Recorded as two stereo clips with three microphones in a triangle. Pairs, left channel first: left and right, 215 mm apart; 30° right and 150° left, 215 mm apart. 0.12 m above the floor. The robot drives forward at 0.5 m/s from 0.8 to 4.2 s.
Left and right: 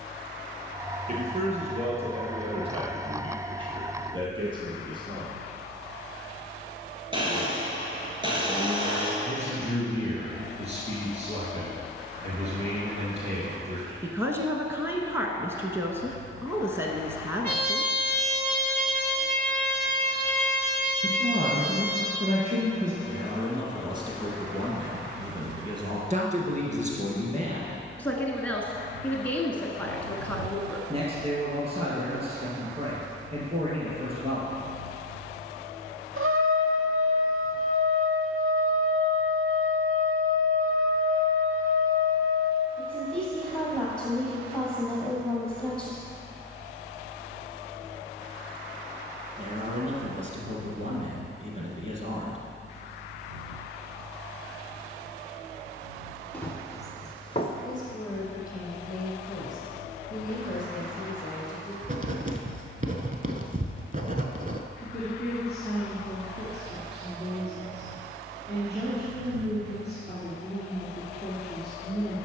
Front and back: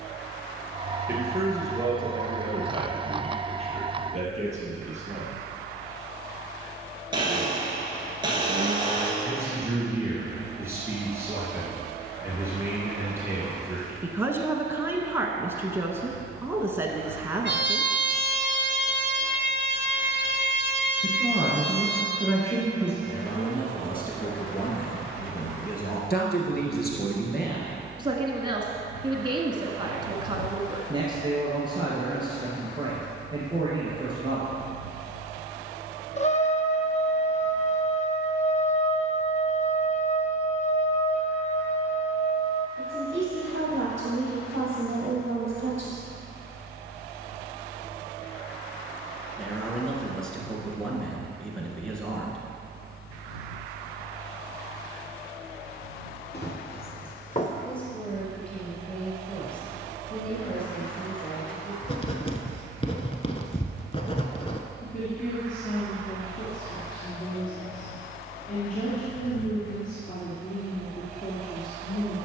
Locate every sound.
1.1 s a man speaking: 135° right, 2 m; by 5.4 s 155° right, 3 m
7.1 s a blender: 150° right, 1.8 m
9.2 s a man speaking: 135° right, 2.5 m
14.0 s a woman speaking: 150° right, 1.2 m
17.4 s a trumpet: 170° left, 1.7 m
21.0 s a man speaking: 105° right, 1.7 m
23.0 s a man speaking: 30° right, 2 m
26.1 s a man speaking: 45° right, 2 m
28.0 s a woman speaking: 160° left, 1.3 m
30.9 s a man speaking: 145° right, 2 m
36.2 s a trumpet: 90° right, 0.8 m
42.8 s a woman speaking: 175° left, 3.5 m
49.4 s a man speaking: 115° right, 1.9 m
56.3 s running footsteps: 10° left, 2 m; by 57.5 s 25° left, 1.6 m
57.6 s a woman speaking: 25° left, 2 m
61.8 s writing: 75° right, 0.8 m
64.8 s a woman speaking: straight ahead, 2.5 m